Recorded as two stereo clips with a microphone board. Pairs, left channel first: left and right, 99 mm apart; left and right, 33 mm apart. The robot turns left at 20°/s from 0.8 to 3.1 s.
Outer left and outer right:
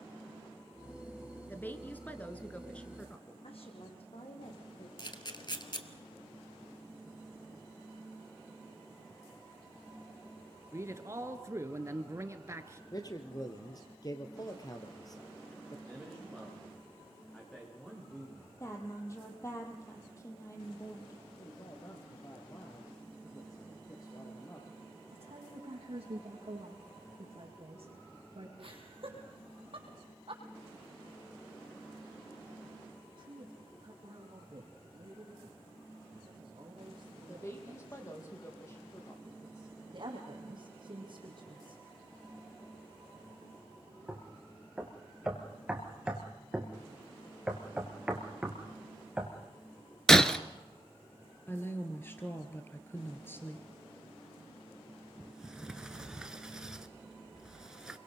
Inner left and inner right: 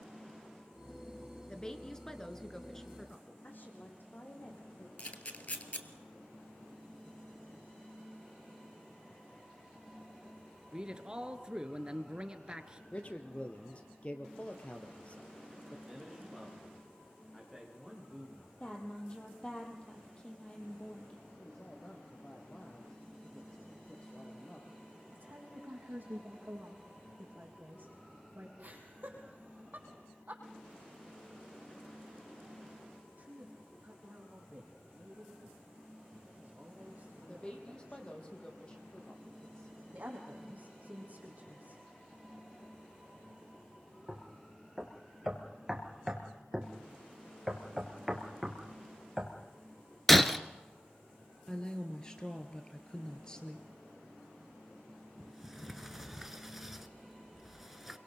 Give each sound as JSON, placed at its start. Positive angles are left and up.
{"t": 1.5, "sound": "a woman speaking", "side_deg": 20, "distance_m": 1.5}
{"t": 3.4, "sound": "a woman speaking", "side_deg": 70, "distance_m": 4.5}
{"t": 5.0, "sound": "a camera shutter", "side_deg": 50, "distance_m": 1.6}
{"t": 10.7, "sound": "a man speaking", "side_deg": -30, "distance_m": 1.5}
{"t": 12.9, "sound": "a man speaking", "side_deg": 40, "distance_m": 2.5}
{"t": 15.9, "sound": "a man speaking", "side_deg": 10, "distance_m": 8.5}
{"t": 18.6, "sound": "a woman speaking", "side_deg": 30, "distance_m": 4.0}
{"t": 21.4, "sound": "a man speaking", "side_deg": 35, "distance_m": 3.0}
{"t": 25.1, "sound": "a woman speaking", "side_deg": -70, "distance_m": 5.0}
{"t": 28.6, "sound": "laughter", "side_deg": -60, "distance_m": 4.5}
{"t": 33.1, "sound": "a man speaking", "side_deg": -50, "distance_m": 5.0}
{"t": 37.3, "sound": "a woman speaking", "side_deg": 25, "distance_m": 4.5}
{"t": 39.9, "sound": "a woman speaking", "side_deg": -50, "distance_m": 4.5}
{"t": 44.1, "sound": "knocking", "side_deg": -10, "distance_m": 2.0}
{"t": 50.1, "sound": "breaking glass", "side_deg": 5, "distance_m": 0.9}
{"t": 51.5, "sound": "a woman speaking", "side_deg": 20, "distance_m": 2.5}
{"t": 55.2, "sound": "a sliding door", "side_deg": -5, "distance_m": 1.0}